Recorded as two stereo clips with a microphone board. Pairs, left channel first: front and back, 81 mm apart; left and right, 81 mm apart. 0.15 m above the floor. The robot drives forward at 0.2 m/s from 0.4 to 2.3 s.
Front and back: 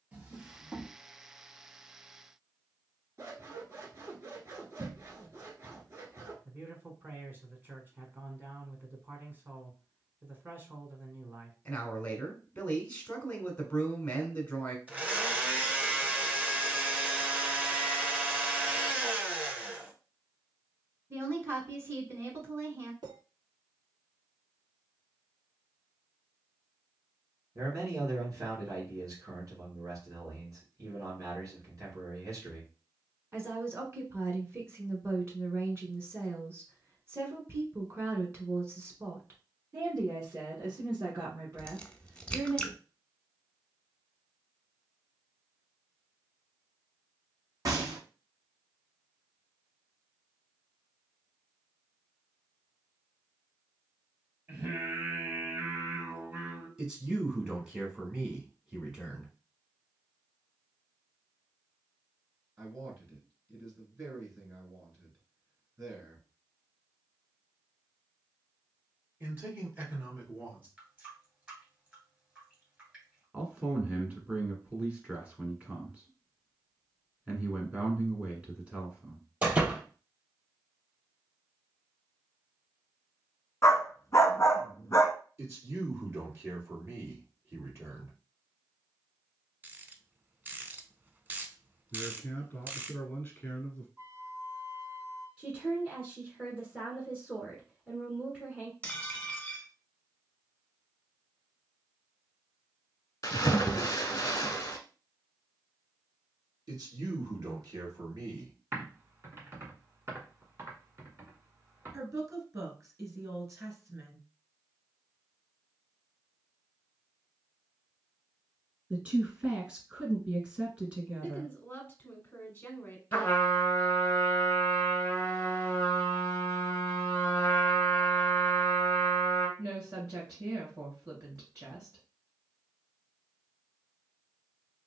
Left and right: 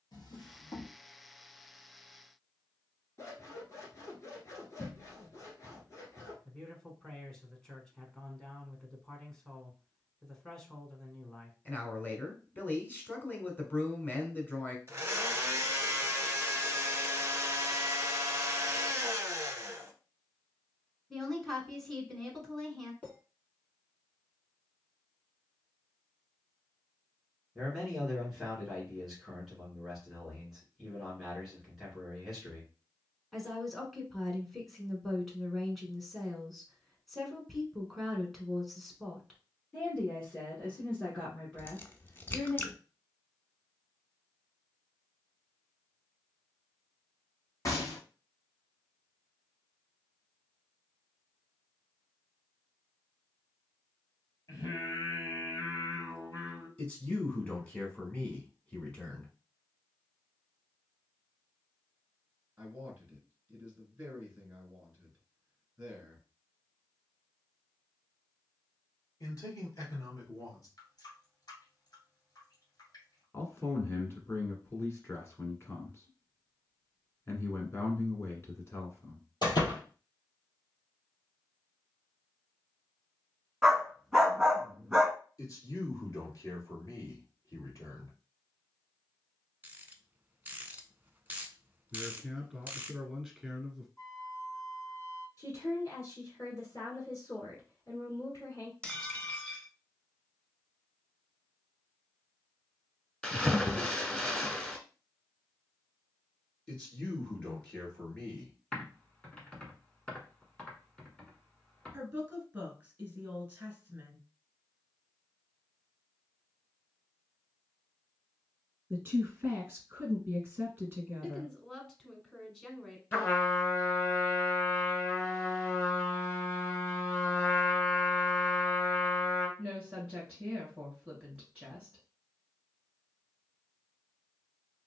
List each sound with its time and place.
0.1 s a drawer: 110° left, 1.4 m; by 0.9 s 115° left, 1.5 m
3.2 s scissors: 135° left, 1.5 m
6.5 s a man speaking: 160° left, 1.2 m
11.7 s a man speaking: 55° left, 1.1 m
14.9 s a blender: 120° right, 0.7 m
21.1 s a woman speaking: 170° left, 1.4 m
23.0 s a clink: 160° left, 2.5 m
27.6 s a man speaking: 175° right, 2 m
33.3 s a woman speaking: 175° left, 1.3 m
39.7 s a woman speaking: 165° left, 1.7 m
41.6 s a crack: 65° left, 0.5 m
47.6 s a gunshot: 140° left, 1.5 m
54.5 s singing: 125° left, 3 m
56.8 s a man speaking: 120° left, 1.1 m
62.6 s a man speaking: 155° right, 1.7 m
69.2 s a man speaking: 120° left, 2 m
70.8 s a running tap: 110° left, 1.9 m
73.3 s a man speaking: 115° left, 1.3 m
79.4 s a door slam: 110° left, 3 m
83.6 s a dog barking: 5° right, 0.7 m
85.4 s a man speaking: 130° left, 2.5 m
89.6 s a rattle: 135° right, 0.5 m
91.9 s a man speaking: straight ahead, 1.1 m
94.0 s a flute: 140° left, 1.3 m
95.4 s a woman speaking: 110° left, 1.6 m
98.8 s dishes clattering: 30° left, 0.8 m
103.2 s a splash: 20° left, 1.0 m
106.7 s a man speaking: 165° left, 2 m
108.7 s typing on a keyboard: 155° left, 1.3 m
111.9 s a woman speaking: 145° right, 1.5 m
118.9 s a woman speaking: 130° right, 1.8 m
121.2 s a woman speaking: 25° left, 1.3 m
123.1 s a trumpet: 45° left, 1.1 m
129.6 s a woman speaking: 165° right, 2.5 m